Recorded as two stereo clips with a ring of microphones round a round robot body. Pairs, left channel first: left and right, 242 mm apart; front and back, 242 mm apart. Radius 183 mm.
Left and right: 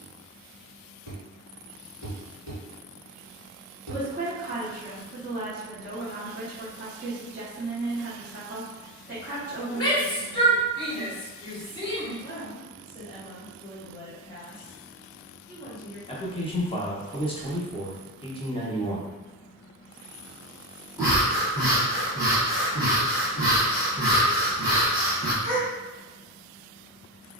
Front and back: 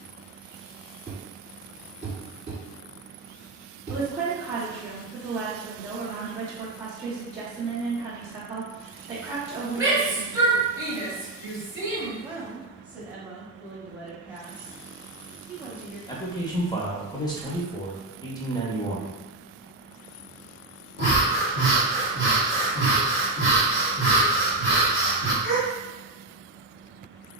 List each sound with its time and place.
1.1 s a thud: 125° right, 1.1 m
3.9 s a woman speaking: 110° right, 1.0 m
9.8 s a shout: 130° left, 1.1 m
12.2 s a woman speaking: 105° left, 1.0 m
16.1 s a man speaking: 55° left, 0.8 m
21.0 s breathing: 20° right, 1.7 m
25.4 s a gasp: 30° right, 1.5 m